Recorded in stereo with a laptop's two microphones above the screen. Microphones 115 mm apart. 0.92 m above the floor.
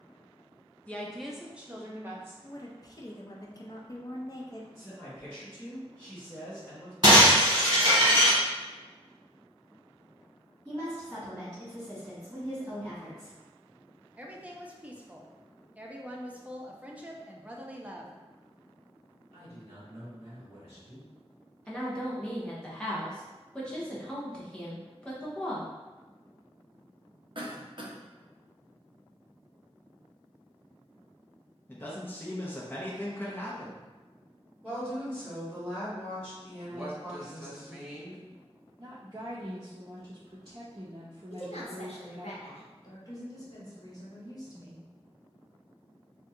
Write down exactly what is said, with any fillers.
The ideas of children about... What a pity the women cannot be worn naked. Send my picture to you, she says, and looks... He must supplement its assistance with his own efforts. Everything was peaceful. Everyone was full of friendship and brotherly love. I do not know now what is due. And I don't mean at the house, which isn't home to him, but the wall. It doesn't seem as if anything could happen. While doing so, the lad watched the animals. What does this mean? Not guiding so much as protecting them from... He did not specially regret that. Doctors and dispensaries are no use to me.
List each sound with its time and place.
0.9 s a woman speaking: 15° left (ahead or behind), 0.5 m; by 2.3 s 25° right (ahead or behind), 1.2 m
2.4 s a woman speaking: 35° left (ahead or behind), 0.5 m
4.8 s a man speaking: 15° left (ahead or behind), 1.8 m
7.0 s breaking glass: 45° right (ahead or behind), 1.5 m
10.7 s a woman speaking: 10° left (ahead or behind), 1.8 m
14.2 s a woman speaking: 15° right (ahead or behind), 0.5 m
19.3 s a man speaking: 25° right (ahead or behind), 1.5 m
21.7 s a woman speaking: 10° left (ahead or behind), 0.6 m
27.4 s a cough: 50° right (ahead or behind), 0.6 m
31.7 s a man speaking: 20° left (ahead or behind), 0.6 m
34.6 s a woman speaking: 15° left (ahead or behind), 1.6 m
36.7 s a woman speaking: 5° right (ahead or behind), 1.2 m
38.8 s a woman speaking: 35° right (ahead or behind), 0.6 m
41.3 s a woman speaking: 75° left (ahead or behind), 0.9 m
42.8 s a woman speaking: 35° left (ahead or behind), 1.1 m